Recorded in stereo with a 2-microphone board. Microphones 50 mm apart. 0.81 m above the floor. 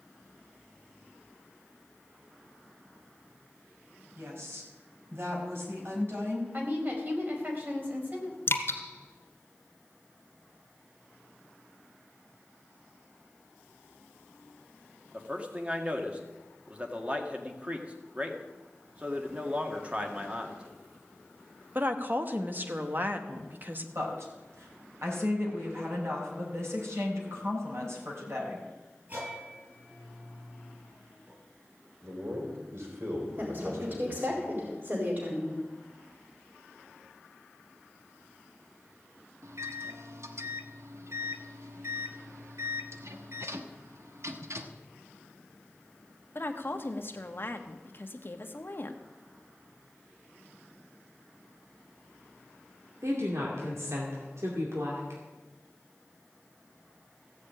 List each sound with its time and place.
4.2 s a woman speaking: 55° right (ahead or behind), 5 m
6.5 s a woman speaking: 40° right (ahead or behind), 4 m
8.5 s dripping: 50° left (ahead or behind), 1.7 m
15.1 s a man speaking: 25° right (ahead or behind), 1.7 m
21.8 s a woman speaking: 40° right (ahead or behind), 1.3 m
23.9 s a woman speaking: 65° right (ahead or behind), 4 m
29.1 s a bell: 35° right (ahead or behind), 8 m
32.0 s a man speaking: 55° right (ahead or behind), 4.5 m
33.4 s a woman speaking: 45° right (ahead or behind), 4 m
39.4 s a microwave: 70° right (ahead or behind), 1.0 m
46.4 s a woman speaking: 50° left (ahead or behind), 1.1 m
53.0 s a woman speaking: 70° right (ahead or behind), 2.5 m